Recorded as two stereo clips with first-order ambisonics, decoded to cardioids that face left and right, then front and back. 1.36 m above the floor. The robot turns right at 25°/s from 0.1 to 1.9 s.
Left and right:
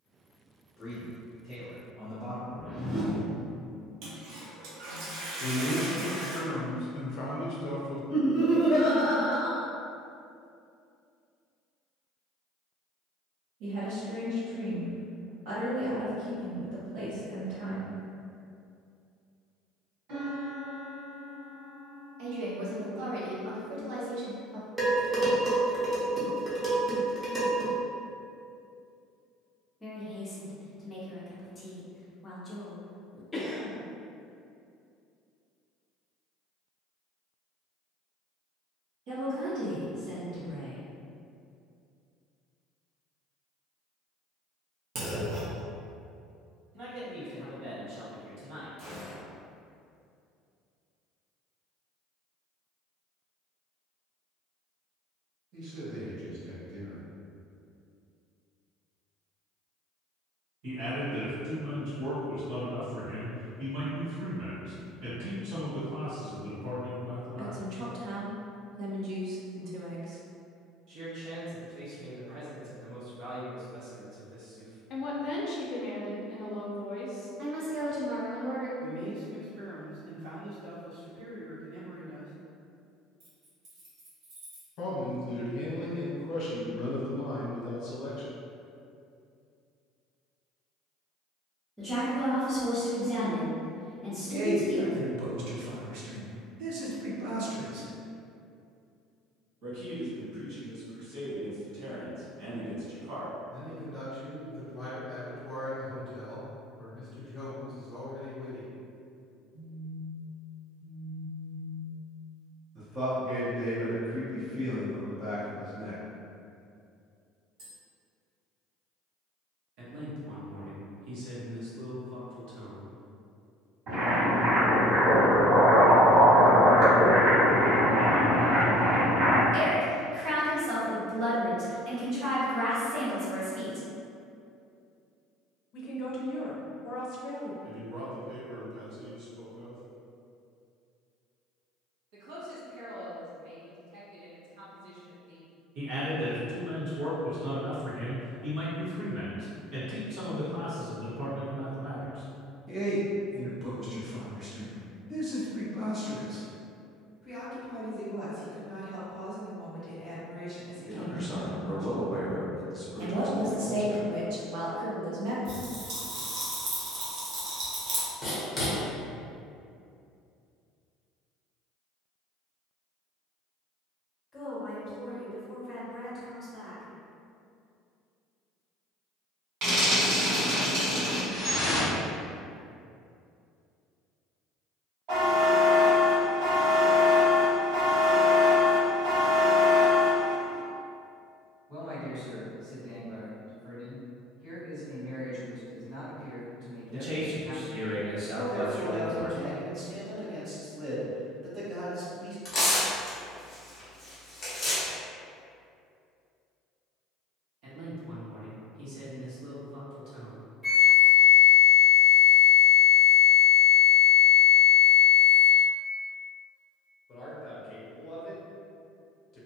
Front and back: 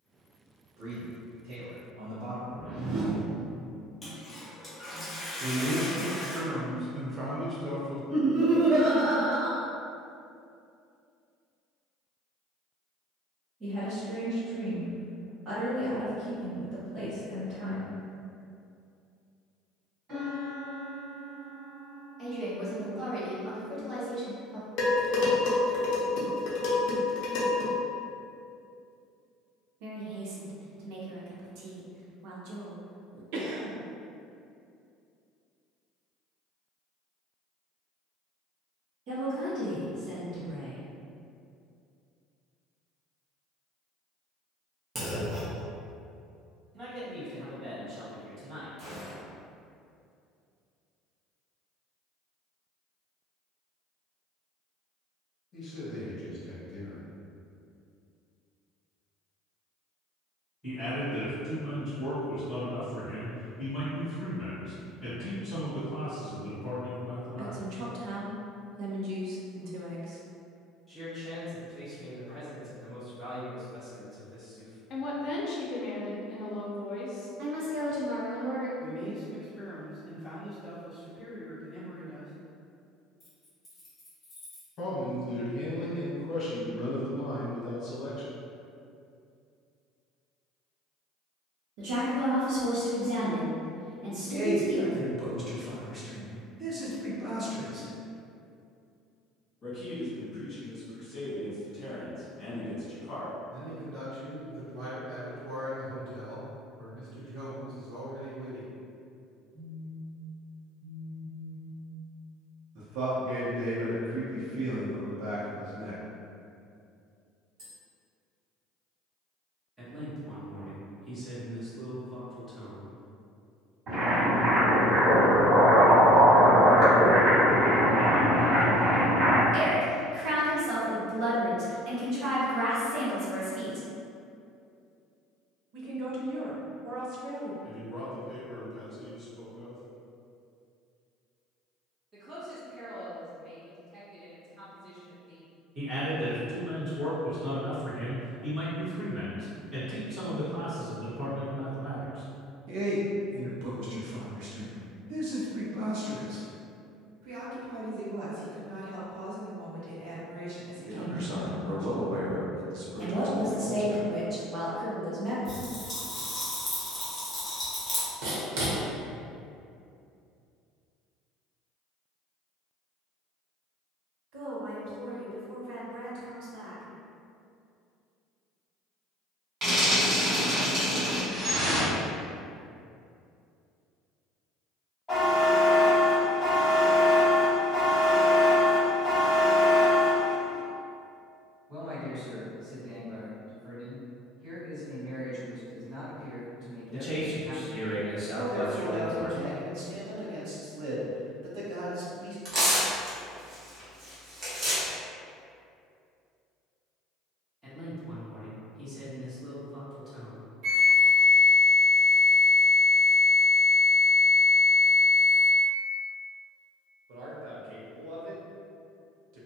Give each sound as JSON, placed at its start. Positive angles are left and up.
{"t": 0.8, "sound": "a man speaking", "azimuth_deg": 155, "distance_m": 0.8}
{"t": 2.5, "sound": "a whoosh", "azimuth_deg": -160, "distance_m": 0.5}
{"t": 4.0, "sound": "a toilet flushing", "azimuth_deg": -75, "distance_m": 0.6}
{"t": 5.4, "sound": "a man speaking", "azimuth_deg": 110, "distance_m": 0.5}
{"t": 8.1, "sound": "laughter", "azimuth_deg": 135, "distance_m": 0.8}
{"t": 13.6, "sound": "a woman speaking", "azimuth_deg": -105, "distance_m": 1.1}
{"t": 20.1, "sound": "a piano", "azimuth_deg": -120, "distance_m": 1.9}
{"t": 22.2, "sound": "a woman speaking", "azimuth_deg": -95, "distance_m": 0.9}
{"t": 24.8, "sound": "dishes clattering", "azimuth_deg": -10, "distance_m": 0.6}
{"t": 29.8, "sound": "a woman speaking", "azimuth_deg": 165, "distance_m": 0.7}
{"t": 33.3, "sound": "a cough", "azimuth_deg": 170, "distance_m": 0.6}
{"t": 39.1, "sound": "a woman speaking", "azimuth_deg": -130, "distance_m": 0.9}
{"t": 45.0, "sound": "a clunk", "azimuth_deg": -115, "distance_m": 0.6}
{"t": 46.7, "sound": "a man speaking", "azimuth_deg": -125, "distance_m": 1.7}
{"t": 48.8, "sound": "a gunshot", "azimuth_deg": -130, "distance_m": 1.7}
{"t": 55.5, "sound": "a man speaking", "azimuth_deg": -55, "distance_m": 1.1}
{"t": 60.6, "sound": "a man speaking", "azimuth_deg": -85, "distance_m": 1.5}
{"t": 67.4, "sound": "a woman speaking", "azimuth_deg": -140, "distance_m": 0.5}
{"t": 70.9, "sound": "a man speaking", "azimuth_deg": -95, "distance_m": 0.6}
{"t": 74.9, "sound": "a woman speaking", "azimuth_deg": 45, "distance_m": 0.6}
{"t": 77.4, "sound": "a woman speaking", "azimuth_deg": -140, "distance_m": 0.8}
{"t": 78.8, "sound": "a man speaking", "azimuth_deg": -85, "distance_m": 1.3}
{"t": 83.2, "sound": "keys jangling", "azimuth_deg": -70, "distance_m": 1.5}
{"t": 84.8, "sound": "a man speaking", "azimuth_deg": 50, "distance_m": 0.8}
{"t": 91.8, "sound": "a woman speaking", "azimuth_deg": 175, "distance_m": 0.7}
{"t": 94.3, "sound": "a man speaking", "azimuth_deg": -105, "distance_m": 0.7}
{"t": 99.6, "sound": "a man speaking", "azimuth_deg": -65, "distance_m": 1.6}
{"t": 103.5, "sound": "a man speaking", "azimuth_deg": 165, "distance_m": 1.0}
{"t": 109.5, "sound": "a phone buzzing", "azimuth_deg": -90, "distance_m": 0.8}
{"t": 112.8, "sound": "a man speaking", "azimuth_deg": -155, "distance_m": 0.8}
{"t": 117.6, "sound": "tapping", "azimuth_deg": -135, "distance_m": 1.2}
{"t": 119.8, "sound": "a man speaking", "azimuth_deg": -100, "distance_m": 1.1}
{"t": 123.9, "sound": "boiling", "azimuth_deg": -125, "distance_m": 1.8}
{"t": 129.5, "sound": "a woman speaking", "azimuth_deg": -135, "distance_m": 1.1}
{"t": 135.7, "sound": "a woman speaking", "azimuth_deg": 140, "distance_m": 0.6}
{"t": 137.6, "sound": "a man speaking", "azimuth_deg": -75, "distance_m": 0.8}
{"t": 142.1, "sound": "a woman speaking", "azimuth_deg": -115, "distance_m": 1.0}
{"t": 145.8, "sound": "a man speaking", "azimuth_deg": -125, "distance_m": 1.3}
{"t": 152.7, "sound": "a man speaking", "azimuth_deg": -170, "distance_m": 0.5}
{"t": 157.2, "sound": "a woman speaking", "azimuth_deg": -170, "distance_m": 1.0}
{"t": 160.9, "sound": "a man speaking", "azimuth_deg": 175, "distance_m": 0.7}
{"t": 163.0, "sound": "a woman speaking", "azimuth_deg": -110, "distance_m": 0.8}
{"t": 165.4, "sound": "a pop", "azimuth_deg": -80, "distance_m": 0.8}
{"t": 168.2, "sound": "writing", "azimuth_deg": 165, "distance_m": 0.9}
{"t": 174.3, "sound": "a woman speaking", "azimuth_deg": 155, "distance_m": 0.8}
{"t": 179.6, "sound": "frying", "azimuth_deg": -125, "distance_m": 1.7}
{"t": 181.3, "sound": "dripping", "azimuth_deg": 150, "distance_m": 1.2}
{"t": 185.1, "sound": "a buzzer", "azimuth_deg": -85, "distance_m": 1.0}
{"t": 191.7, "sound": "a man speaking", "azimuth_deg": -115, "distance_m": 1.8}
{"t": 196.9, "sound": "a man speaking", "azimuth_deg": -90, "distance_m": 1.5}
{"t": 198.3, "sound": "a man speaking", "azimuth_deg": -155, "distance_m": 0.8}
{"t": 202.4, "sound": "tearing paper", "azimuth_deg": 145, "distance_m": 0.9}
{"t": 207.6, "sound": "a man speaking", "azimuth_deg": -100, "distance_m": 1.3}
{"t": 210.6, "sound": "a flute", "azimuth_deg": 170, "distance_m": 0.8}
{"t": 217.1, "sound": "a man speaking", "azimuth_deg": 160, "distance_m": 0.8}